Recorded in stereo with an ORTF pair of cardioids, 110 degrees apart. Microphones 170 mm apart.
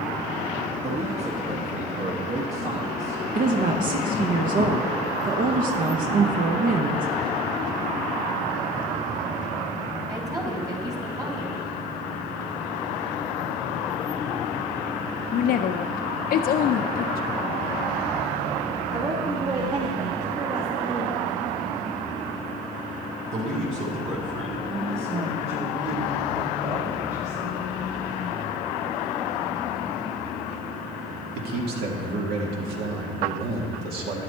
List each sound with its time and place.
0.8 s a man speaking: 45° right, 1.6 m
3.4 s a woman speaking: 50° right, 1.0 m
10.1 s a woman speaking: 20° right, 2.5 m
15.3 s a woman speaking: 55° left, 0.5 m
18.9 s a woman speaking: 45° right, 2 m
23.3 s a man speaking: 45° right, 3.5 m
24.6 s a woman speaking: 65° right, 2.5 m
31.4 s a man speaking: 65° right, 2.5 m